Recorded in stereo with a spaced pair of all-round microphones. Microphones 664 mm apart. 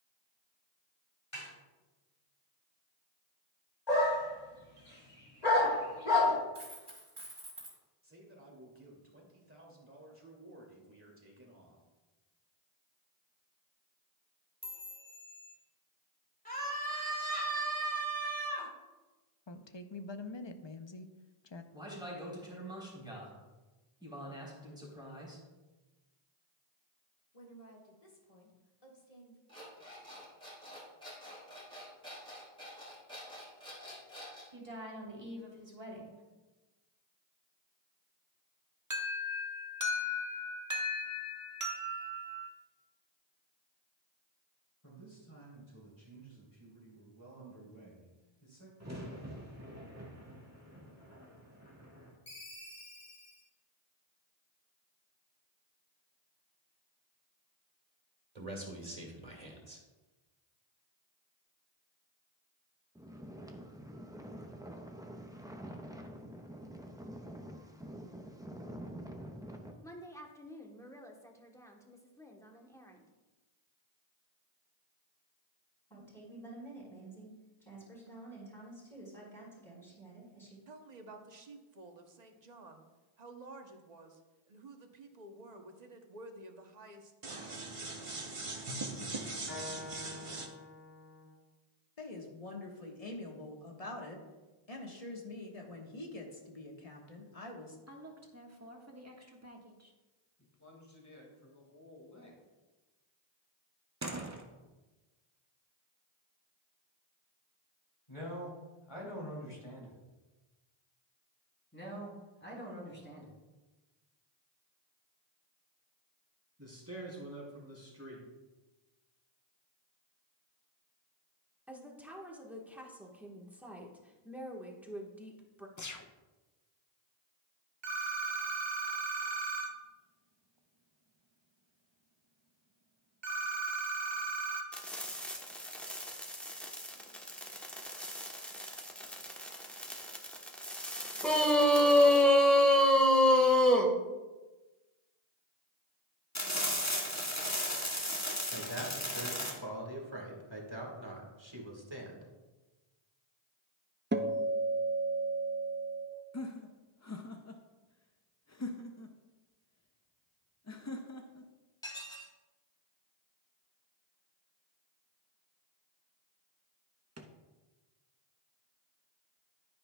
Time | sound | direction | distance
1.3 | a snare drum | 55° left (ahead or behind) | 4.5 m
3.9 | a dog barking | 75° left (ahead or behind) | 2.5 m
6.5 | a dropped coin | 45° right (ahead or behind) | 2.5 m
8.0 | a man speaking | 20° right (ahead or behind) | 2.5 m
14.6 | a chime | 10° right (ahead or behind) | 1.8 m
16.4 | a scream | 15° left (ahead or behind) | 2.5 m
19.5 | a woman speaking | 45° left (ahead or behind) | 0.6 m
21.7 | a man speaking | 5° right (ahead or behind) | 3.5 m
27.3 | a woman speaking | 60° left (ahead or behind) | 2.0 m
29.5 | an alarm clock | 10° left (ahead or behind) | 4 m
34.5 | a woman speaking | 70° right (ahead or behind) | 2.5 m
38.9 | an alarm | 25° right (ahead or behind) | 1.4 m
44.8 | a man speaking | 25° left (ahead or behind) | 3.5 m
48.8 | a crack | 20° right (ahead or behind) | 2.0 m
52.3 | a ringtone | 35° left (ahead or behind) | 1.5 m
58.4 | a man speaking | 70° right (ahead or behind) | 1.9 m
63.0 | snoring | 5° right (ahead or behind) | 0.7 m
69.8 | a woman speaking | 5° left (ahead or behind) | 1.1 m
75.9 | a woman speaking | 5° left (ahead or behind) | 5 m
80.7 | a woman speaking | 85° right | 1.0 m
87.2 | scissors | 55° right (ahead or behind) | 1.0 m
89.5 | a guitar | 55° left (ahead or behind) | 3.5 m
92.0 | a woman speaking | 60° left (ahead or behind) | 1.5 m
97.9 | a woman speaking | 25° right (ahead or behind) | 1.4 m
100.4 | a man speaking | 25° left (ahead or behind) | 2 m
104.0 | a door slam | 25° right (ahead or behind) | 0.8 m
108.1 | a man speaking | 50° left (ahead or behind) | 3 m
111.7 | a man speaking | 15° left (ahead or behind) | 3 m
116.6 | a man speaking | 20° right (ahead or behind) | 3.5 m
121.7 | a woman speaking | centre (ahead or behind) | 1.3 m
125.8 | a gunshot | 30° left (ahead or behind) | 0.6 m
127.8 | a phone ringing | 40° right (ahead or behind) | 0.8 m
134.7 | frying | centre (ahead or behind) | 1.0 m
141.2 | a scream | centre (ahead or behind) | 1.6 m
146.3 | frying | 25° left (ahead or behind) | 1.6 m
148.5 | a man speaking | 40° right (ahead or behind) | 1.9 m
154.1 | a guitar | 20° right (ahead or behind) | 0.5 m
156.3 | laughter | 25° left (ahead or behind) | 0.5 m
161.8 | dishes clattering | 5° left (ahead or behind) | 0.9 m
167.2 | a drawer | 25° right (ahead or behind) | 0.8 m